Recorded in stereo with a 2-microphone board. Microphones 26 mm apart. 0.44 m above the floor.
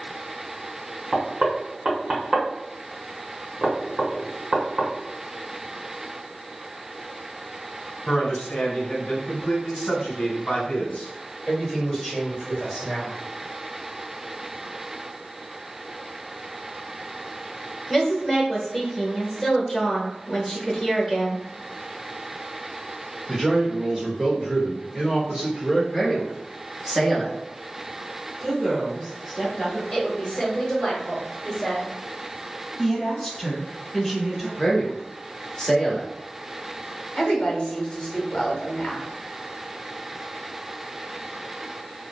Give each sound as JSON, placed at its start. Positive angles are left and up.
{"t": 1.1, "sound": "knocking", "side_deg": -35, "distance_m": 1.3}
{"t": 8.1, "sound": "a man speaking", "side_deg": 45, "distance_m": 1.0}
{"t": 11.5, "sound": "a man speaking", "side_deg": -20, "distance_m": 1.3}
{"t": 17.9, "sound": "a woman speaking", "side_deg": -5, "distance_m": 1.1}
{"t": 23.3, "sound": "a man speaking", "side_deg": -20, "distance_m": 1.0}
{"t": 25.9, "sound": "a man speaking", "side_deg": -20, "distance_m": 0.9}
{"t": 28.4, "sound": "a woman speaking", "side_deg": -15, "distance_m": 1.2}
{"t": 29.9, "sound": "a woman speaking", "side_deg": 10, "distance_m": 1.1}
{"t": 32.8, "sound": "a woman speaking", "side_deg": -5, "distance_m": 2.0}
{"t": 34.6, "sound": "a man speaking", "side_deg": 15, "distance_m": 0.8}
{"t": 37.2, "sound": "a woman speaking", "side_deg": 35, "distance_m": 1.0}